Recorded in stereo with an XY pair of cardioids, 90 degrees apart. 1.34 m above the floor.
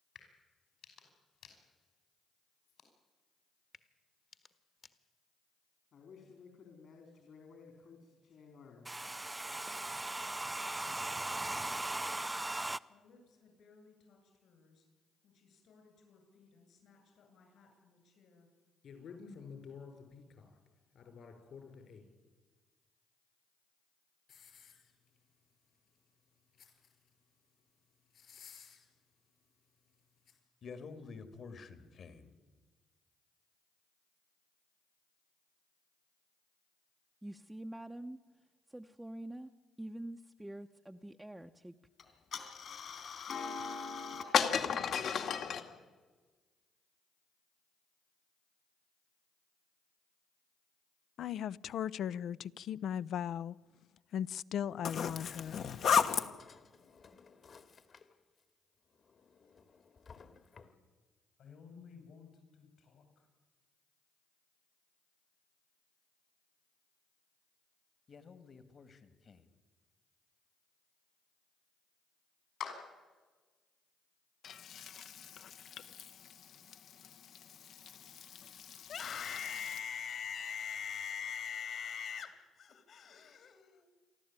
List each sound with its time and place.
0.1 s a crack: 65° left, 5.5 m
3.7 s a crack: 40° left, 1.5 m
5.9 s a man speaking: 60° left, 4.5 m
8.8 s a hair dryer: 20° right, 0.5 m
12.9 s a woman speaking: 65° left, 9 m
18.8 s a man speaking: 60° left, 5.5 m
24.3 s a hiss: 60° left, 5.5 m
30.6 s a man speaking: 55° left, 2.5 m
37.2 s a woman speaking: 15° right, 0.7 m
42.0 s ticking: 55° left, 3.5 m
44.3 s breaking glass: 70° left, 2 m
51.2 s a woman speaking: 65° left, 0.5 m
54.9 s a zipper: 60° left, 1.2 m
56.4 s a drawer: 45° left, 1.8 m
61.4 s a man speaking: 70° left, 7 m
68.1 s a man speaking: 40° left, 2.0 m
72.6 s a clap: 65° left, 5.5 m
74.4 s frying: 65° left, 0.9 m
78.8 s a scream: 60° left, 3.5 m